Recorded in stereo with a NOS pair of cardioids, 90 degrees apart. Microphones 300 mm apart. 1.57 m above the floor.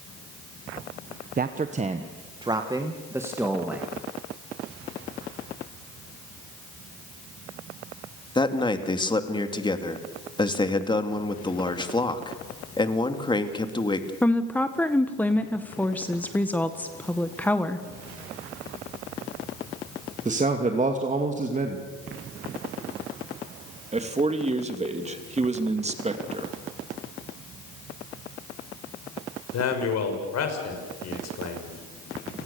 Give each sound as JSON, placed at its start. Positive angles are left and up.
{"t": 1.4, "sound": "a man speaking", "azimuth_deg": -35, "distance_m": 1.2}
{"t": 8.3, "sound": "a man speaking", "azimuth_deg": 15, "distance_m": 2.5}
{"t": 14.2, "sound": "a woman speaking", "azimuth_deg": 5, "distance_m": 1.6}
{"t": 20.2, "sound": "a man speaking", "azimuth_deg": -25, "distance_m": 2.5}
{"t": 23.9, "sound": "a man speaking", "azimuth_deg": -25, "distance_m": 3.0}
{"t": 29.5, "sound": "a man speaking", "azimuth_deg": 65, "distance_m": 5.5}